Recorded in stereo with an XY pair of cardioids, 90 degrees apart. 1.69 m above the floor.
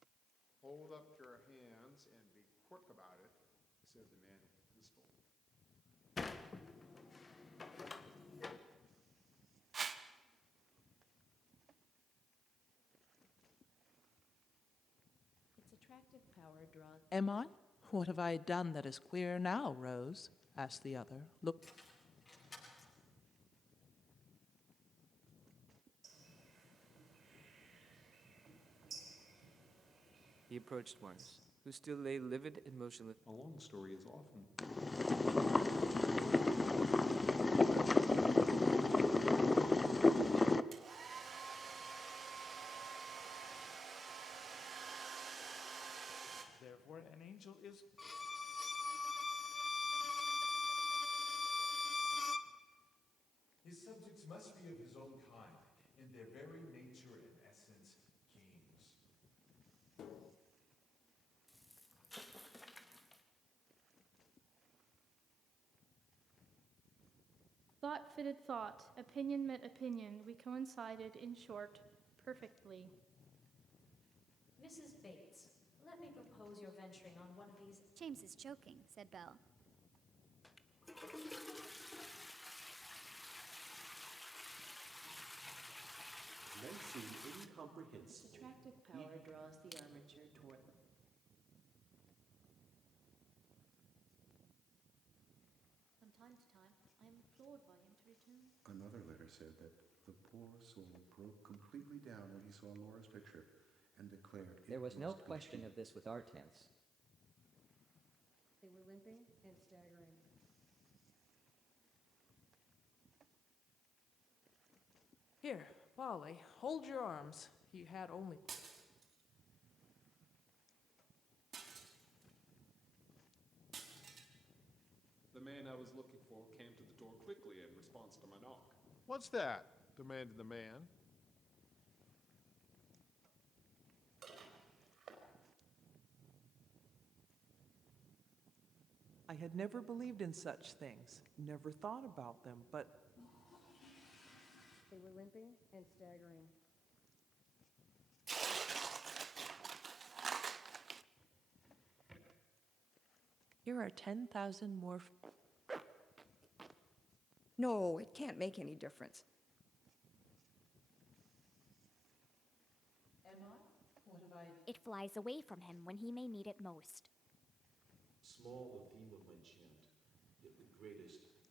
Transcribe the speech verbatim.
Hold up your hands and be quick about it, said the man with the pistol. Its attractive power draws... Am I? What have I done that is queer now, Rose? Asked the other. Look... He approached Marcus, who still lay livid and motionless. A long story is often... Therefore, an angel is... His subjects must be of his own kind, in their very nature and essence, kings. Thought fitted thought, opinion met opinion. We coincided, in short, perfectly. Missus Bates, let me propose your venturing on one of these... James is joking, said Belle. Men seem incomprehensible. Its attractive power draws the armature toward them. From time to time, I am implored by him to return. Another letter said that the poor soul broke completely down when he saw Laura's picture and declared... There was no question of this with Hortense. They were limping and staggering. Here, Polly, hold your arms. He had only... The man I was looking for came to the door quickly in response to my knock. What's that? Demanded the man. I had never believed in such things, never thought about them, but... They were limping and staggering. Here are ten thousand more... F no, it can't make any difference. Emma, what have I... It flies away from him when he may need it most. Small edema by chant, yet the greatest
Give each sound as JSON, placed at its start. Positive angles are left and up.
{"t": 0.6, "sound": "a man speaking", "azimuth_deg": 35, "distance_m": 3.0}
{"t": 6.2, "sound": "a sliding door", "azimuth_deg": 40, "distance_m": 1.7}
{"t": 9.7, "sound": "a whoosh", "azimuth_deg": -40, "distance_m": 1.4}
{"t": 15.6, "sound": "a woman speaking", "azimuth_deg": 60, "distance_m": 1.5}
{"t": 17.1, "sound": "a woman speaking", "azimuth_deg": 35, "distance_m": 0.5}
{"t": 21.6, "sound": "keys jangling", "azimuth_deg": 35, "distance_m": 10.0}
{"t": 26.0, "sound": "a bird", "azimuth_deg": -55, "distance_m": 4.5}
{"t": 30.5, "sound": "a man speaking", "azimuth_deg": -40, "distance_m": 0.7}
{"t": 33.2, "sound": "a man speaking", "azimuth_deg": 30, "distance_m": 3.0}
{"t": 34.6, "sound": "boiling", "azimuth_deg": 25, "distance_m": 1.0}
{"t": 40.7, "sound": "a hair dryer", "azimuth_deg": -50, "distance_m": 3.5}
{"t": 46.5, "sound": "a man speaking", "azimuth_deg": 70, "distance_m": 2.0}
{"t": 48.0, "sound": "a violin", "azimuth_deg": 30, "distance_m": 1.3}
{"t": 53.6, "sound": "a man speaking", "azimuth_deg": 65, "distance_m": 8.0}
{"t": 60.0, "sound": "tapping", "azimuth_deg": 65, "distance_m": 1.1}
{"t": 61.5, "sound": "an explosion", "azimuth_deg": 15, "distance_m": 2.5}
{"t": 67.8, "sound": "a woman speaking", "azimuth_deg": -50, "distance_m": 1.2}
{"t": 74.6, "sound": "a woman speaking", "azimuth_deg": 35, "distance_m": 8.5}
{"t": 78.0, "sound": "a woman speaking", "azimuth_deg": -55, "distance_m": 0.8}
{"t": 80.4, "sound": "a toilet flushing", "azimuth_deg": 15, "distance_m": 1.5}
{"t": 86.5, "sound": "a man speaking", "azimuth_deg": -55, "distance_m": 3.5}
{"t": 88.1, "sound": "a woman speaking", "azimuth_deg": -55, "distance_m": 3.5}
{"t": 89.7, "sound": "crushing", "azimuth_deg": -5, "distance_m": 1.0}
{"t": 96.0, "sound": "a woman speaking", "azimuth_deg": -60, "distance_m": 3.5}
{"t": 98.7, "sound": "a man speaking", "azimuth_deg": -65, "distance_m": 3.5}
{"t": 104.7, "sound": "a man speaking", "azimuth_deg": -35, "distance_m": 1.1}
{"t": 108.6, "sound": "a woman speaking", "azimuth_deg": -15, "distance_m": 1.9}
{"t": 115.4, "sound": "a woman speaking", "azimuth_deg": 60, "distance_m": 1.3}
{"t": 118.5, "sound": "breaking glass", "azimuth_deg": -50, "distance_m": 4.5}
{"t": 125.3, "sound": "a man speaking", "azimuth_deg": -10, "distance_m": 4.0}
{"t": 129.1, "sound": "a man speaking", "azimuth_deg": 30, "distance_m": 0.6}
{"t": 134.2, "sound": "dishes clattering", "azimuth_deg": -60, "distance_m": 5.0}
{"t": 139.3, "sound": "a woman speaking", "azimuth_deg": -50, "distance_m": 1.1}
{"t": 143.2, "sound": "a toilet flushing", "azimuth_deg": 65, "distance_m": 9.0}
{"t": 144.9, "sound": "a woman speaking", "azimuth_deg": 40, "distance_m": 1.1}
{"t": 148.3, "sound": "tearing paper", "azimuth_deg": -40, "distance_m": 0.7}
{"t": 151.2, "sound": "a drawer", "azimuth_deg": -5, "distance_m": 5.5}
{"t": 153.7, "sound": "a woman speaking", "azimuth_deg": -40, "distance_m": 0.7}
{"t": 155.2, "sound": "a zipper", "azimuth_deg": -25, "distance_m": 1.3}
{"t": 157.6, "sound": "a woman speaking", "azimuth_deg": 15, "distance_m": 0.6}
{"t": 163.2, "sound": "a woman speaking", "azimuth_deg": 55, "distance_m": 10.0}
{"t": 164.7, "sound": "a woman speaking", "azimuth_deg": 15, "distance_m": 0.5}
{"t": 168.2, "sound": "a man speaking", "azimuth_deg": -60, "distance_m": 4.5}